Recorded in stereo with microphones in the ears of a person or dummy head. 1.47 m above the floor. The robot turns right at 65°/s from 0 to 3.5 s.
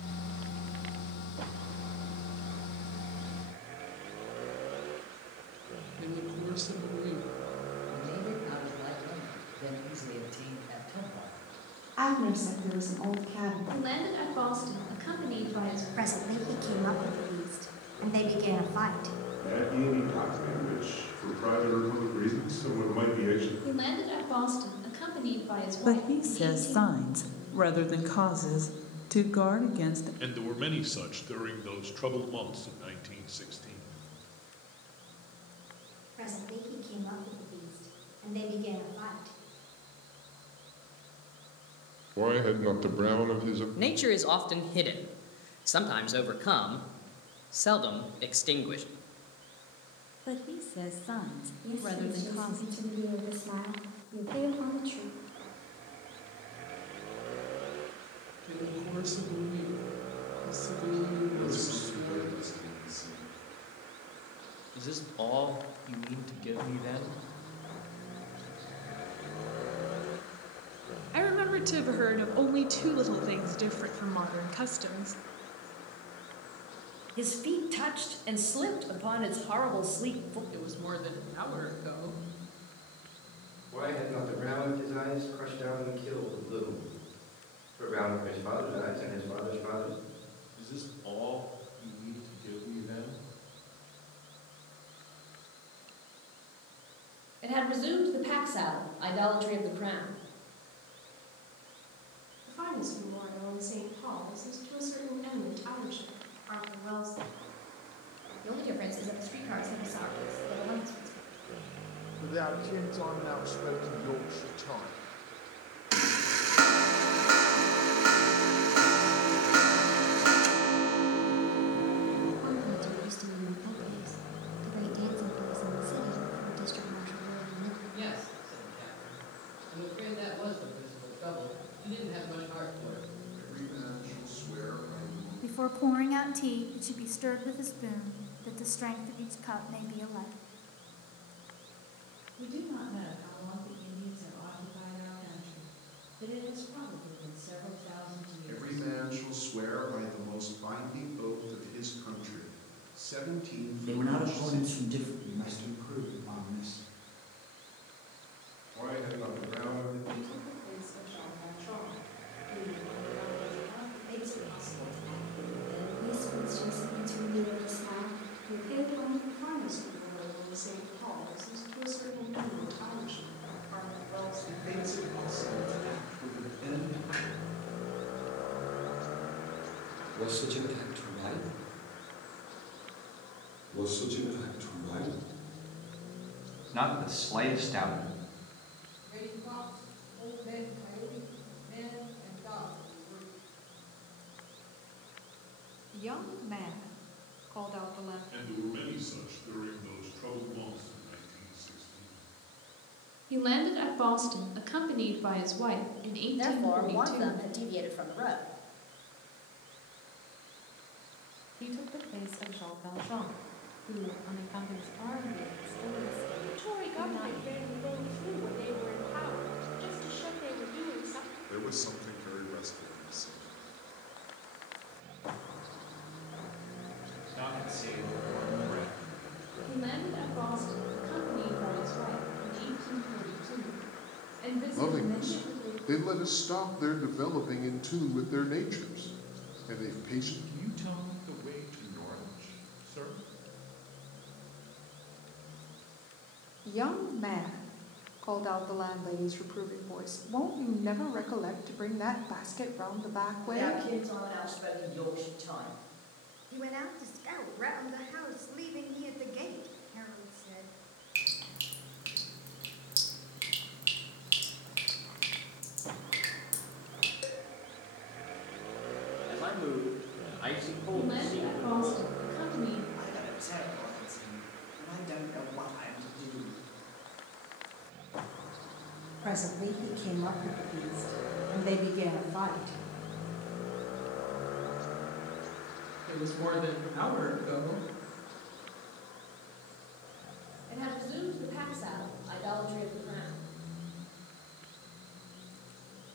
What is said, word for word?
In the course of a week, he made it out of Lycoming, then easily obtained at Tulpa. Abner said there was an old cabin. He landed at Boston, accompanied by his... Presently, he came up with the beast, and they began a fight. That Andy Cochran, which, for private or public reasons, someone might be anxious. He landed at Boston, accompanied by his wife. But he says signs, rather than causes, to guard against... And there were many such during those troubled months of nineteen sixteen. Presently, he came up with the beast, and they began a fight. Why had not the brown of his... Nature is often hidden, sometimes overcome, seldom extinguished. But he says signs, yes, rather than causes. To the view of the smile, you play upon the tree. In the course of a week, the civilian was restored. Is this all you need to give me then? I remember to have heard of only two little things different from modern customs. His feet touched and slipped upon its horrible sleep. It was more than an hour ago. Why had not the brown of his eyes crushed down and killed the blue? For brown of his father's eyes and his father's father's. Is this all you need to give me then? It had resumed the pack saddle, idolatry of the crown. The finest memorial in Saint Paul's is to a certain eminent Irishman, Arthur Wellesley. The only difference is that the streetcars have the sockets that the lights was. Without hint on an outspoken Yorkshire tongue. Conference were used to be in companies. The great dancing place in the city for District Marshal William Miller. Yes, said Catherine. I'm afraid that was the principal trouble. He didn't have much heart for it. Every man should swear. Before pouring out tea, it should be stirred with a spoon, that the strength of each cup may be alike. We do not know how long the Indians have occupied our country, but it has probably been several thousand years. Every man shall swear by the most binding oath of his country. Seventeen. They were not opponents from different. We must improve upon this. Why had not the brown of it? He took the place of Jean Valjean. It's possible to act with this instance to renew the smile. You pay upon the finest memorial in Saint Paul's is to a certain eminent Irishman, Arthur Wellesley. It makes it possible to act with a pen. Was such an act right? Was such an act right? Not the slightest doubt. Great fox, old men, coyote, man, and dog. The young man called out the left. And there were many such during those troubled months of nineteen sixteen. He landed at Boston, accompanied by his wife, in eighteen forty-two. Therefore, one of them had deviated from the road. He took the place of Jean Valjean, who, unaccompanied armed with still in the state. The Tory government very well flew when they were in power, just to show they were doing something. There was something very restful in the city. Not concealed or regret. He landed at Boston, accompanied by his wife, in eighteen forty-two, and visited many. They let us stop their developing in tune with their natures, and they've patiently. Can you tell me the way to Norwich, sir? Young man, called out the landlady's reproving voice, won't you never recollect to bring that basket round the back way? Now, kids on an outspoken Yorkshire time. He went out to scout round the house, leaving me at the gate, Harold said. As I moved, an icy cold landed at Boston, accompanied. I got a terrible accident, and I don't know what I'm to do. Presently, he came up with the beast, and they began a fight. It was more than an hour ago. It had resumed the pack saddle, idolatry of the crown.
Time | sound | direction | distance
6.0 | a woman speaking | 60° right (ahead or behind) | 0.7 m
7.9 | a man speaking | 50° right (ahead or behind) | 1.0 m
12.0 | a woman speaking | 15° right (ahead or behind) | 1.0 m
13.7 | a woman speaking | 70° right (ahead or behind) | 1.3 m
16.0 | a woman speaking | 65° right (ahead or behind) | 0.9 m
19.4 | a man speaking | 45° left (ahead or behind) | 3 m
23.6 | a woman speaking | 40° left (ahead or behind) | 1.9 m
25.9 | a woman speaking | 50° left (ahead or behind) | 0.5 m
30.2 | a man speaking | 5° left (ahead or behind) | 0.8 m
36.2 | a woman speaking | 45° right (ahead or behind) | 1.9 m
42.2 | a man speaking | 30° right (ahead or behind) | 0.5 m
43.8 | a man speaking | 65° left (ahead or behind) | 0.5 m
50.3 | a woman speaking | 40° left (ahead or behind) | 0.7 m
51.6 | a woman speaking | 25° right (ahead or behind) | 1.0 m
58.5 | a woman speaking | 70° right (ahead or behind) | 1.0 m
61.3 | a man speaking | 15° right (ahead or behind) | 2.5 m
64.8 | a man speaking | 60° left (ahead or behind) | 0.7 m
71.1 | a woman speaking | 80° right | 0.5 m
77.2 | a woman speaking | 40° right (ahead or behind) | 0.7 m
80.5 | a woman speaking | 80° right | 0.9 m
83.7 | a man speaking | 5° left (ahead or behind) | 3.5 m
90.6 | a man speaking | 60° left (ahead or behind) | 1.2 m
97.4 | a woman speaking | 35° right (ahead or behind) | 1.5 m
102.5 | a woman speaking | 85° right | 1.4 m
108.4 | a woman speaking | 60° right (ahead or behind) | 1.0 m
112.2 | a man speaking | 30° left (ahead or behind) | 0.6 m
115.9 | a chime | 75° right (ahead or behind) | 0.6 m
122.4 | a woman speaking | 65° right (ahead or behind) | 0.8 m
127.9 | a man speaking | 45° right (ahead or behind) | 3 m
133.4 | a man speaking | 75° right (ahead or behind) | 2.5 m
135.4 | a woman speaking | 55° left (ahead or behind) | 0.6 m
142.4 | a woman speaking | 70° right (ahead or behind) | 1.5 m
148.5 | a man speaking | 75° right (ahead or behind) | 1.5 m
153.9 | a man speaking | 50° right (ahead or behind) | 0.9 m
155.2 | a man speaking | 35° right (ahead or behind) | 2.5 m
158.8 | a man speaking | 55° right (ahead or behind) | 2 m
160.1 | a woman speaking | 15° left (ahead or behind) | 4 m
163.9 | a man speaking | 80° right | 3 m
166.0 | a woman speaking | 85° right | 2.5 m
169.3 | a woman speaking | 60° right (ahead or behind) | 2.5 m
174.5 | a man speaking | 55° right (ahead or behind) | 1.8 m
177.1 | a clunk | 25° left (ahead or behind) | 4 m
180.2 | a man speaking | 35° right (ahead or behind) | 1.3 m
183.7 | a man speaking | 45° left (ahead or behind) | 3.5 m
186.7 | a man speaking | 10° right (ahead or behind) | 1.4 m
189.1 | a woman speaking | centre (ahead or behind) | 3.5 m
195.9 | a woman speaking | 5° right (ahead or behind) | 1.2 m
198.3 | a man speaking | 70° right (ahead or behind) | 2.5 m
203.3 | a woman speaking | 85° right | 0.9 m
206.4 | a woman speaking | 65° left (ahead or behind) | 1.0 m
211.6 | a woman speaking | 15° left (ahead or behind) | 1.0 m
216.5 | a woman speaking | 5° left (ahead or behind) | 1.0 m
221.5 | a man speaking | 75° left (ahead or behind) | 1.0 m
227.4 | a man speaking | 40° right (ahead or behind) | 1.4 m
229.7 | a woman speaking | 5° left (ahead or behind) | 1.3 m
234.7 | a man speaking | 20° left (ahead or behind) | 0.6 m
240.5 | a man speaking | 55° right (ahead or behind) | 0.9 m
246.7 | a woman speaking | 15° left (ahead or behind) | 0.7 m
253.4 | a man speaking | 75° right (ahead or behind) | 2 m
256.5 | a woman speaking | 70° right (ahead or behind) | 0.9 m
261.1 | dripping | 15° right (ahead or behind) | 1.1 m
267.2 | dishes clattering | 40° left (ahead or behind) | 1.7 m
269.3 | a man speaking | 5° right (ahead or behind) | 0.8 m
270.9 | a woman speaking | 25° left (ahead or behind) | 1.2 m
272.9 | a man speaking | 20° left (ahead or behind) | 3 m
279.2 | a woman speaking | 10° right (ahead or behind) | 1.5 m
286.1 | a woman speaking | 60° right (ahead or behind) | 1.5 m
290.7 | a woman speaking | 15° right (ahead or behind) | 1.8 m